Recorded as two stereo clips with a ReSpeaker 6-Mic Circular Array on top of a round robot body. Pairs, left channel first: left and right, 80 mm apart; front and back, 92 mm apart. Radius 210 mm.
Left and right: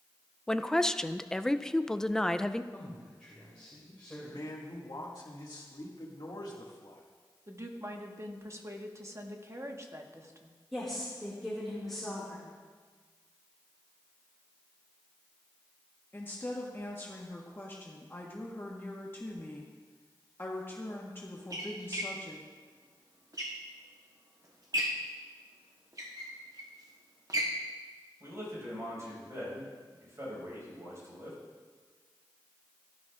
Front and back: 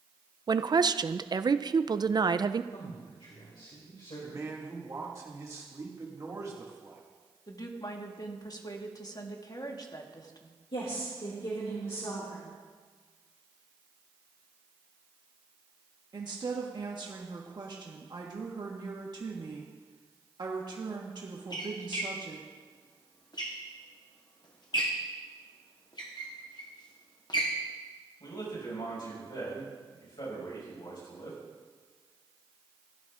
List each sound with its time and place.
0.5 s a woman speaking: 170° left, 0.6 m
2.7 s a man speaking: 15° left, 2.5 m
4.2 s a man speaking: 125° left, 2 m
7.5 s a woman speaking: 40° right, 1.4 m
10.7 s a woman speaking: 5° left, 2 m
16.1 s a woman speaking: 150° left, 1.3 m
21.5 s a squeak: 45° right, 1.0 m
28.2 s a man speaking: 35° right, 5.5 m